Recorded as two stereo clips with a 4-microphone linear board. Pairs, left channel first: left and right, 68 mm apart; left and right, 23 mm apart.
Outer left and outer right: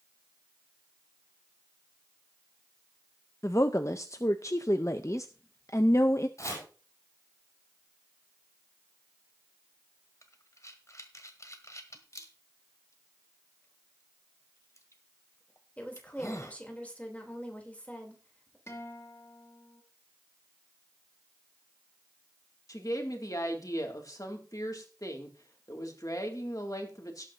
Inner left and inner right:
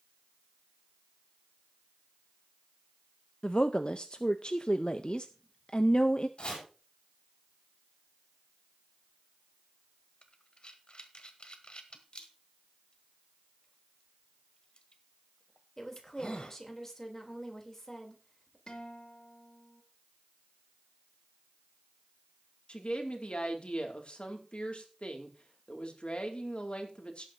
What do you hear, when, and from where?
3.4 s a woman speaking: 50° left (ahead or behind), 0.6 m
6.4 s chopping: 50° left (ahead or behind), 7.5 m
10.2 s breathing: 50° left (ahead or behind), 1.5 m
15.8 s a woman speaking: 20° left (ahead or behind), 3 m
18.7 s a guitar: 45° left (ahead or behind), 2 m
22.7 s a woman speaking: 60° left (ahead or behind), 2 m